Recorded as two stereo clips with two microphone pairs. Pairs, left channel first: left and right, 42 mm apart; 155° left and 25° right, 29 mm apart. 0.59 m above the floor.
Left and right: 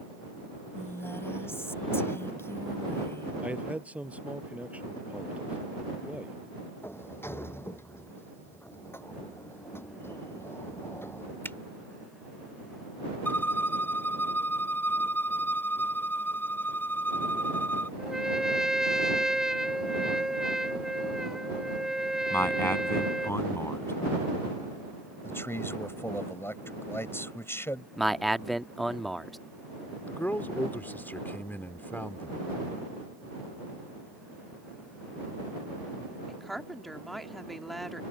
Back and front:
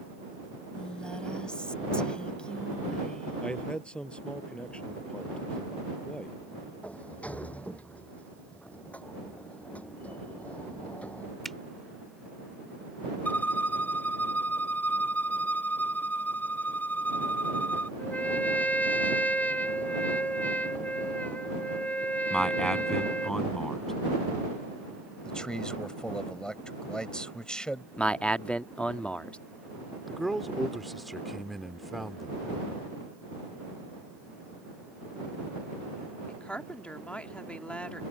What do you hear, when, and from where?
0.7 s a woman speaking: 95° left
3.4 s a man speaking: 145° right
6.8 s a sliding door: 115° left
11.4 s a finger snap: 75° left
13.2 s a violin: 130° left
18.0 s a trumpet: 170° right
22.3 s a man speaking: 80° left
25.2 s a man speaking: 90° left
28.0 s a man speaking: 175° left
30.1 s a man speaking: 65° left
36.3 s a woman speaking: 175° left